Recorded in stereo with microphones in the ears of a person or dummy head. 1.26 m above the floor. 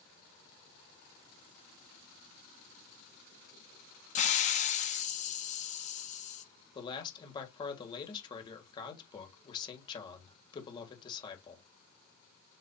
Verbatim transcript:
The last and by far the latest writer of God's book was Saint John, the beloved disciple.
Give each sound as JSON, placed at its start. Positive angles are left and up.
{"t": 4.2, "sound": "a hiss", "side_deg": 30, "distance_m": 0.6}
{"t": 6.8, "sound": "a man speaking", "side_deg": 25, "distance_m": 1.7}